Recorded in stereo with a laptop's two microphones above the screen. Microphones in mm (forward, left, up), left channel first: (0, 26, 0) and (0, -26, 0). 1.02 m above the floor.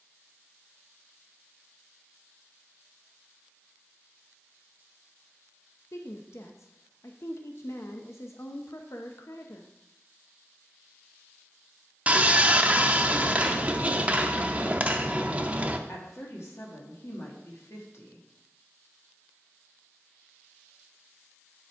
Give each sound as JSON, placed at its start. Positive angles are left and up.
{"t": 5.9, "sound": "a woman speaking", "side_deg": 65, "distance_m": 0.7}
{"t": 12.1, "sound": "sawing", "side_deg": -25, "distance_m": 0.5}
{"t": 15.9, "sound": "a woman speaking", "side_deg": 65, "distance_m": 1.7}